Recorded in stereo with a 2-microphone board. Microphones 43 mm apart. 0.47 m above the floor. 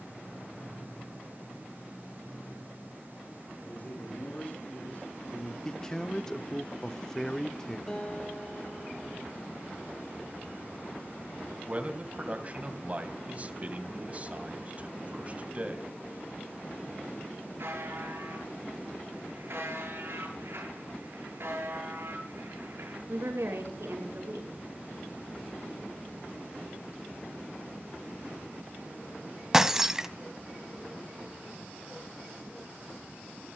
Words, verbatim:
He carried a book of fairy tales. Whether the production of light is fittingly assigned to the first day. Literally at the end of the week.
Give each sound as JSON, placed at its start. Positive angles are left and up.
{"t": 3.6, "sound": "a man speaking", "side_deg": 45, "distance_m": 8.5}
{"t": 5.7, "sound": "a man speaking", "side_deg": 10, "distance_m": 0.8}
{"t": 7.9, "sound": "a guitar", "side_deg": 20, "distance_m": 5.0}
{"t": 11.7, "sound": "a man speaking", "side_deg": -35, "distance_m": 3.0}
{"t": 17.6, "sound": "a buzzer", "side_deg": -70, "distance_m": 8.0}
{"t": 23.1, "sound": "a woman speaking", "side_deg": -80, "distance_m": 7.0}
{"t": 29.5, "sound": "breaking glass", "side_deg": -10, "distance_m": 1.0}